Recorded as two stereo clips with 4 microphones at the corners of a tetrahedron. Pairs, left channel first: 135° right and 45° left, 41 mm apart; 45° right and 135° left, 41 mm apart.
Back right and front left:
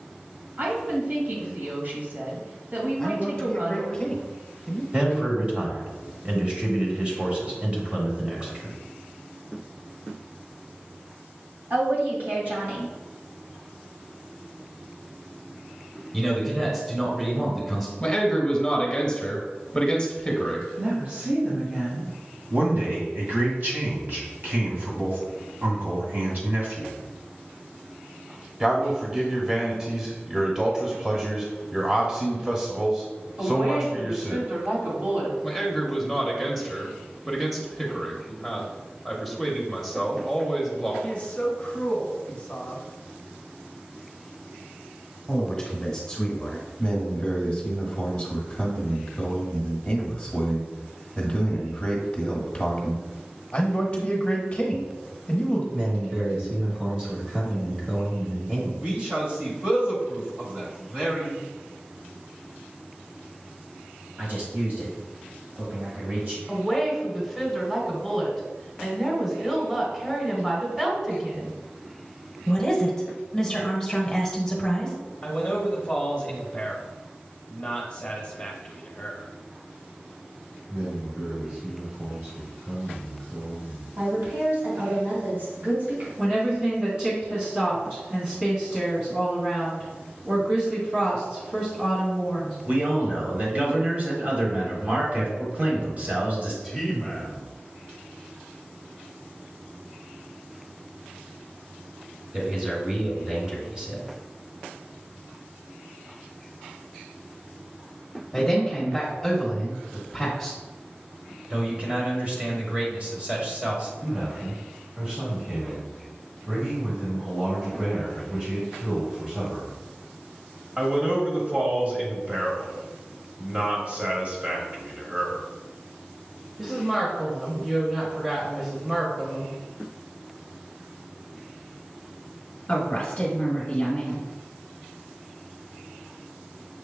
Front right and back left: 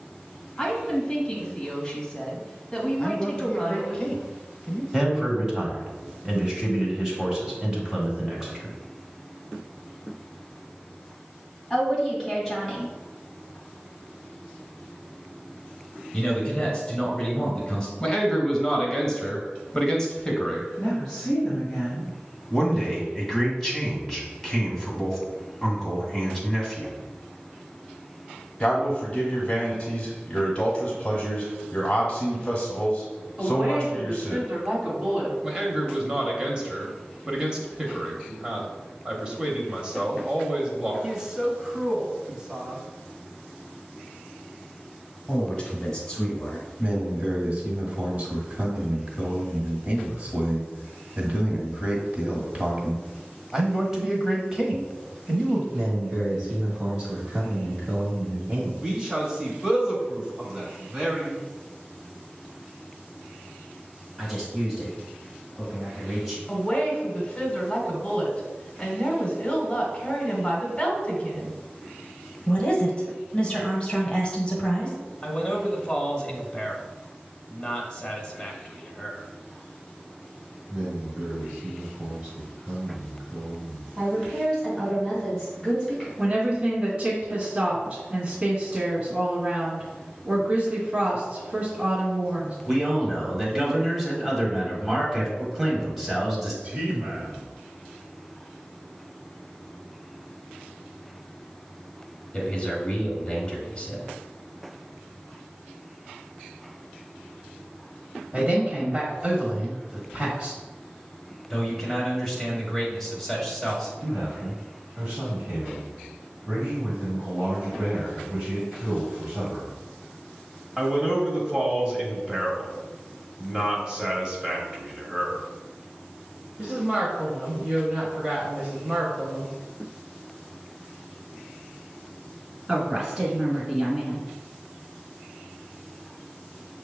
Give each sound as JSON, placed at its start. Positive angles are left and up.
{"t": 0.6, "sound": "a woman speaking", "azimuth_deg": 25, "distance_m": 1.3}
{"t": 3.0, "sound": "a man speaking", "azimuth_deg": -90, "distance_m": 1.0}
{"t": 4.9, "sound": "a man speaking", "azimuth_deg": 75, "distance_m": 1.4}
{"t": 11.7, "sound": "a woman speaking", "azimuth_deg": 55, "distance_m": 2.0}
{"t": 16.1, "sound": "a man speaking", "azimuth_deg": -40, "distance_m": 1.4}
{"t": 18.0, "sound": "a man speaking", "azimuth_deg": -100, "distance_m": 1.0}
{"t": 20.8, "sound": "a woman speaking", "azimuth_deg": 40, "distance_m": 1.7}
{"t": 22.5, "sound": "a man speaking", "azimuth_deg": 50, "distance_m": 2.0}
{"t": 28.6, "sound": "a man speaking", "azimuth_deg": -10, "distance_m": 0.9}
{"t": 33.4, "sound": "a woman speaking", "azimuth_deg": 85, "distance_m": 2.0}
{"t": 35.4, "sound": "a man speaking", "azimuth_deg": 140, "distance_m": 0.9}
{"t": 41.0, "sound": "a man speaking", "azimuth_deg": -155, "distance_m": 1.1}
{"t": 45.3, "sound": "a man speaking", "azimuth_deg": -95, "distance_m": 1.3}
{"t": 46.8, "sound": "a man speaking", "azimuth_deg": 165, "distance_m": 1.2}
{"t": 53.5, "sound": "a man speaking", "azimuth_deg": -155, "distance_m": 1.0}
{"t": 55.7, "sound": "a man speaking", "azimuth_deg": 90, "distance_m": 1.5}
{"t": 58.8, "sound": "a man speaking", "azimuth_deg": 85, "distance_m": 1.7}
{"t": 64.2, "sound": "a man speaking", "azimuth_deg": 55, "distance_m": 1.6}
{"t": 66.5, "sound": "a woman speaking", "azimuth_deg": -40, "distance_m": 1.2}
{"t": 72.5, "sound": "a woman speaking", "azimuth_deg": -60, "distance_m": 1.2}
{"t": 75.2, "sound": "a man speaking", "azimuth_deg": -100, "distance_m": 1.0}
{"t": 80.7, "sound": "a man speaking", "azimuth_deg": 70, "distance_m": 1.5}
{"t": 84.0, "sound": "a woman speaking", "azimuth_deg": 65, "distance_m": 2.0}
{"t": 86.2, "sound": "a woman speaking", "azimuth_deg": 85, "distance_m": 1.5}
{"t": 92.7, "sound": "a man speaking", "azimuth_deg": 60, "distance_m": 1.1}
{"t": 96.6, "sound": "a man speaking", "azimuth_deg": 135, "distance_m": 1.4}
{"t": 102.3, "sound": "a man speaking", "azimuth_deg": -5, "distance_m": 1.2}
{"t": 108.3, "sound": "a man speaking", "azimuth_deg": 140, "distance_m": 1.0}
{"t": 111.5, "sound": "a man speaking", "azimuth_deg": 40, "distance_m": 1.3}
{"t": 114.0, "sound": "a man speaking", "azimuth_deg": 75, "distance_m": 1.7}
{"t": 120.8, "sound": "a man speaking", "azimuth_deg": 80, "distance_m": 1.4}
{"t": 126.6, "sound": "a woman speaking", "azimuth_deg": 100, "distance_m": 0.9}
{"t": 132.7, "sound": "a woman speaking", "azimuth_deg": -165, "distance_m": 1.5}